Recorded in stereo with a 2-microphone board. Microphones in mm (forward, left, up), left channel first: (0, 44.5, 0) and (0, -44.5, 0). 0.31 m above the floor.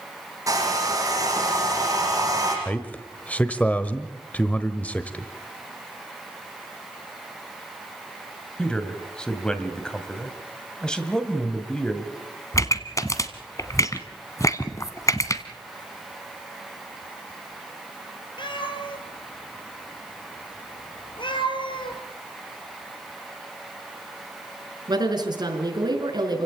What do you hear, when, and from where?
0.5 s a hair dryer: 35° right (ahead or behind), 8 m
2.6 s a man speaking: 15° left (ahead or behind), 1.1 m
8.6 s a man speaking: 10° left (ahead or behind), 2 m
12.5 s a pop: 35° left (ahead or behind), 1.3 m
18.4 s a cat meowing: 65° left (ahead or behind), 2.5 m
24.9 s a woman speaking: 50° right (ahead or behind), 4.5 m